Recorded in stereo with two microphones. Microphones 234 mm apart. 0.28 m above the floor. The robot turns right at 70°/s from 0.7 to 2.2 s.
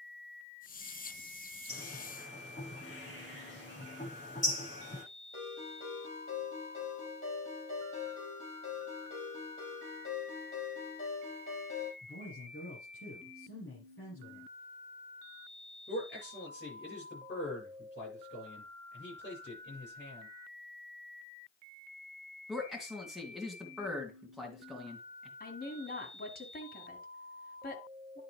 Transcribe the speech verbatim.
Boys and girls, too, soon made friends with him. Your Excellency, it is the bird, replied the scullion, and he placed it in his hand. Your Excellency, it is the bird, replied the scullion. I knew not what to think of it, but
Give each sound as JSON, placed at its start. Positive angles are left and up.
{"t": 1.7, "sound": "a bird", "side_deg": 85, "distance_m": 8.0}
{"t": 5.3, "sound": "a ringtone", "side_deg": 55, "distance_m": 5.5}
{"t": 12.0, "sound": "a man speaking", "side_deg": 60, "distance_m": 6.5}
{"t": 15.9, "sound": "a man speaking", "side_deg": 50, "distance_m": 6.5}
{"t": 22.5, "sound": "a man speaking", "side_deg": 0, "distance_m": 2.5}
{"t": 25.4, "sound": "a woman speaking", "side_deg": 40, "distance_m": 2.0}